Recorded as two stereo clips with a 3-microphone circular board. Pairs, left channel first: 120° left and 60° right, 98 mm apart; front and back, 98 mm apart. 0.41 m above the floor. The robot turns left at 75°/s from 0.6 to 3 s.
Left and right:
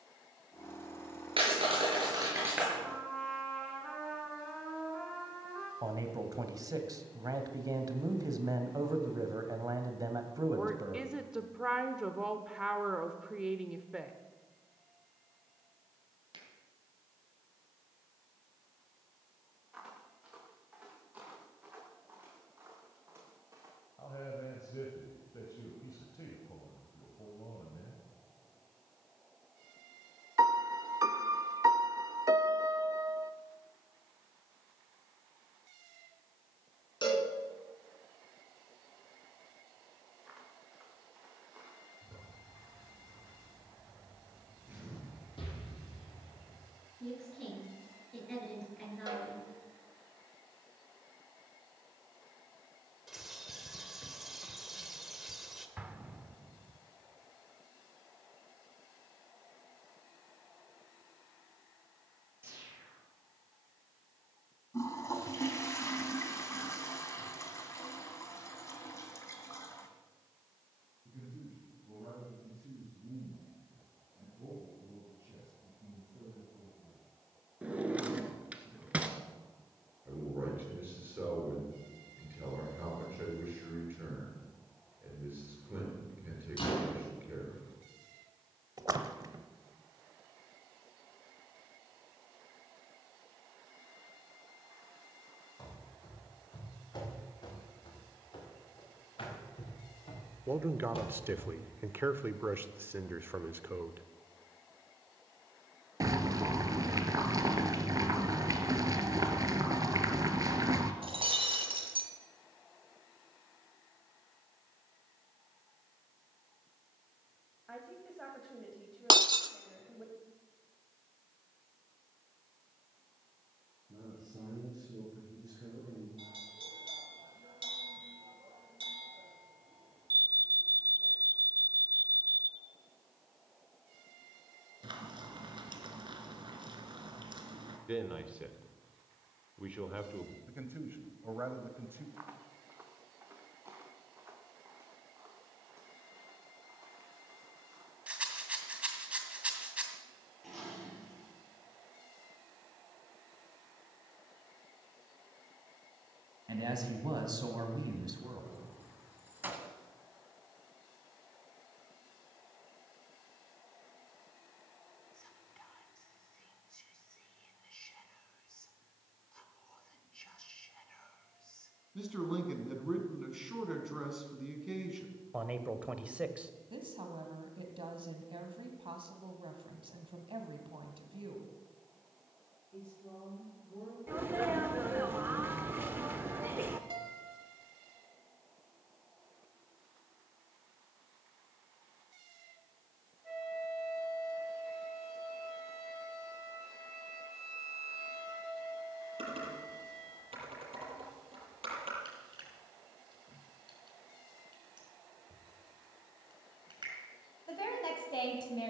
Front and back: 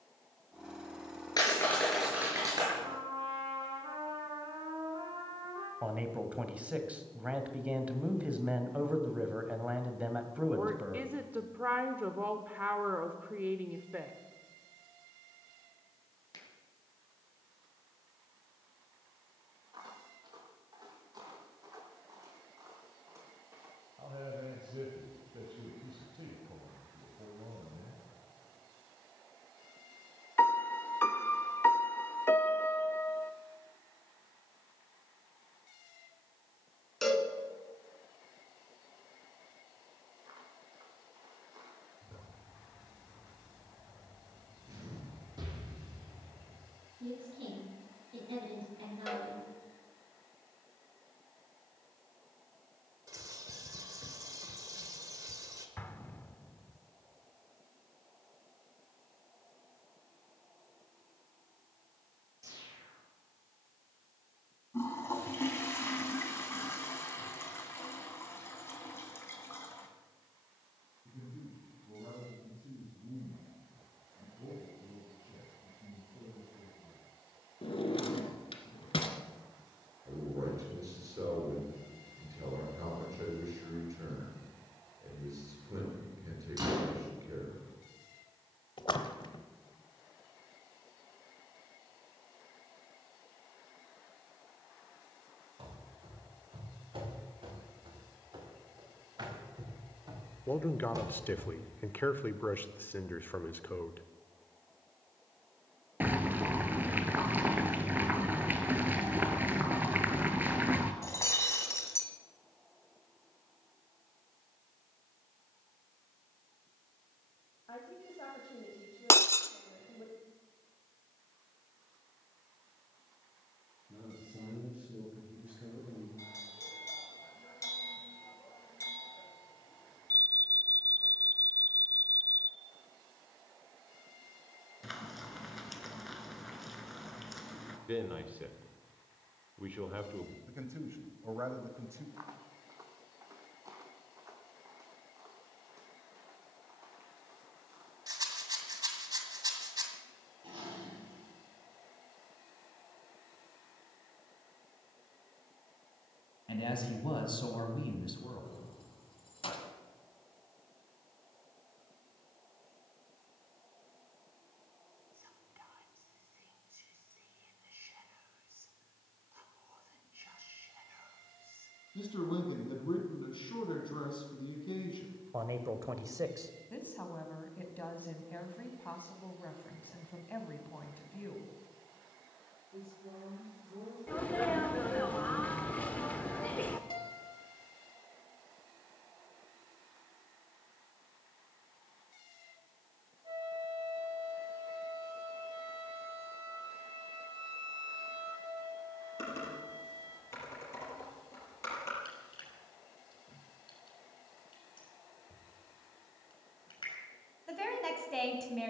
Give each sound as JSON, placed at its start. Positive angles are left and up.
{"t": 1.4, "sound": "a clap", "azimuth_deg": -45, "distance_m": 7.0}
{"t": 2.8, "sound": "a trumpet", "azimuth_deg": -140, "distance_m": 3.5}
{"t": 5.8, "sound": "a man speaking", "azimuth_deg": -105, "distance_m": 1.9}
{"t": 10.6, "sound": "a woman speaking", "azimuth_deg": -130, "distance_m": 0.9}
{"t": 16.3, "sound": "a finger snap", "azimuth_deg": -45, "distance_m": 3.5}
{"t": 19.7, "sound": "footsteps", "azimuth_deg": -140, "distance_m": 9.0}
{"t": 24.0, "sound": "a man speaking", "azimuth_deg": 165, "distance_m": 2.0}
{"t": 30.4, "sound": "a piano", "azimuth_deg": -50, "distance_m": 0.7}
{"t": 37.0, "sound": "a cowbell", "azimuth_deg": 85, "distance_m": 4.0}
{"t": 40.3, "sound": "footsteps", "azimuth_deg": -150, "distance_m": 6.0}
{"t": 42.0, "sound": "a zipper", "azimuth_deg": -135, "distance_m": 6.0}
{"t": 45.4, "sound": "an explosion", "azimuth_deg": 140, "distance_m": 4.5}
{"t": 47.0, "sound": "a woman speaking", "azimuth_deg": -155, "distance_m": 8.0}
{"t": 49.1, "sound": "a snare drum", "azimuth_deg": -85, "distance_m": 2.5}
{"t": 53.1, "sound": "a bird", "azimuth_deg": -145, "distance_m": 1.4}
{"t": 55.8, "sound": "an explosion", "azimuth_deg": -15, "distance_m": 0.8}
{"t": 62.4, "sound": "a whoosh", "azimuth_deg": -125, "distance_m": 6.0}
{"t": 64.7, "sound": "a toilet flushing", "azimuth_deg": 60, "distance_m": 2.0}
{"t": 71.0, "sound": "a man speaking", "azimuth_deg": -120, "distance_m": 7.5}
{"t": 77.6, "sound": "a drawer", "azimuth_deg": 15, "distance_m": 1.6}
{"t": 80.0, "sound": "a man speaking", "azimuth_deg": -130, "distance_m": 8.0}
{"t": 86.6, "sound": "a gunshot", "azimuth_deg": 140, "distance_m": 4.0}
{"t": 88.8, "sound": "a splash", "azimuth_deg": -20, "distance_m": 1.3}
{"t": 95.6, "sound": "running footsteps", "azimuth_deg": 170, "distance_m": 5.5}
{"t": 100.5, "sound": "a man speaking", "azimuth_deg": -35, "distance_m": 0.8}
{"t": 106.0, "sound": "boiling", "azimuth_deg": -110, "distance_m": 1.2}
{"t": 111.0, "sound": "breaking glass", "azimuth_deg": -60, "distance_m": 1.8}
{"t": 117.7, "sound": "a woman speaking", "azimuth_deg": 30, "distance_m": 2.0}
{"t": 119.1, "sound": "breaking glass", "azimuth_deg": -55, "distance_m": 0.6}
{"t": 123.9, "sound": "a man speaking", "azimuth_deg": -115, "distance_m": 5.5}
{"t": 126.2, "sound": "a bell", "azimuth_deg": -55, "distance_m": 1.9}
{"t": 130.1, "sound": "an alarm", "azimuth_deg": -45, "distance_m": 0.6}
{"t": 134.8, "sound": "frying", "azimuth_deg": -90, "distance_m": 1.8}
{"t": 137.9, "sound": "a man speaking", "azimuth_deg": -120, "distance_m": 1.2}
{"t": 140.5, "sound": "a man speaking", "azimuth_deg": -125, "distance_m": 1.7}
{"t": 142.2, "sound": "footsteps", "azimuth_deg": -125, "distance_m": 2.0}
{"t": 148.1, "sound": "a rattle", "azimuth_deg": -135, "distance_m": 2.0}
{"t": 150.4, "sound": "dishes clattering", "azimuth_deg": -150, "distance_m": 7.5}
{"t": 156.5, "sound": "a man speaking", "azimuth_deg": -20, "distance_m": 3.0}
{"t": 158.5, "sound": "keys jangling", "azimuth_deg": 10, "distance_m": 1.9}
{"t": 165.1, "sound": "whispering", "azimuth_deg": -175, "distance_m": 1.4}
{"t": 171.9, "sound": "a man speaking", "azimuth_deg": 25, "distance_m": 3.0}
{"t": 175.3, "sound": "a man speaking", "azimuth_deg": -135, "distance_m": 1.4}
{"t": 176.7, "sound": "a woman speaking", "azimuth_deg": -70, "distance_m": 2.5}
{"t": 182.7, "sound": "a woman speaking", "azimuth_deg": -165, "distance_m": 9.0}
{"t": 184.1, "sound": "a sneeze", "azimuth_deg": -45, "distance_m": 0.8}
{"t": 186.9, "sound": "a guitar", "azimuth_deg": -30, "distance_m": 2.0}
{"t": 193.2, "sound": "a flute", "azimuth_deg": -150, "distance_m": 8.0}
{"t": 199.2, "sound": "typing on a keyboard", "azimuth_deg": -60, "distance_m": 6.0}
{"t": 202.1, "sound": "crushing", "azimuth_deg": -30, "distance_m": 5.5}
{"t": 207.5, "sound": "a woman speaking", "azimuth_deg": 85, "distance_m": 2.5}